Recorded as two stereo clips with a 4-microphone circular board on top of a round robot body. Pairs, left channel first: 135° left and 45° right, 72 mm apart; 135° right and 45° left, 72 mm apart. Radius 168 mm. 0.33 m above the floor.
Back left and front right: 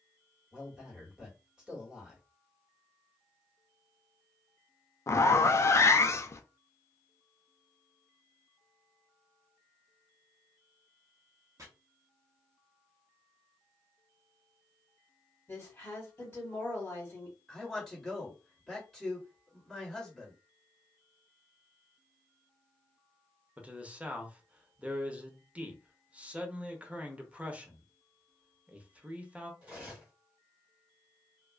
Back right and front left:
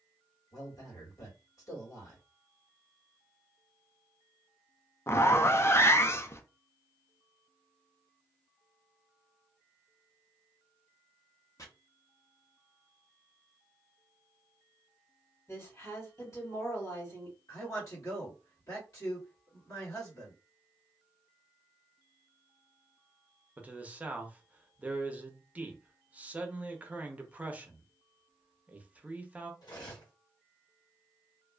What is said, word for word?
well battered, but still alive. This has a demoralizing... I want to go back to my husband. But to the south, there is a deep, suddenly occurring depression. A three thousand...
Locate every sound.
0.5 s a man speaking: 120° right, 1.7 m
5.1 s a zipper: straight behind, 0.5 m
11.6 s chopping: 90° right, 0.7 m
15.5 s a woman speaking: 175° right, 1.9 m
17.5 s a man speaking: 140° right, 1.9 m
23.6 s a man speaking: 5° left, 0.8 m
29.6 s cutlery clinking: 120° right, 1.8 m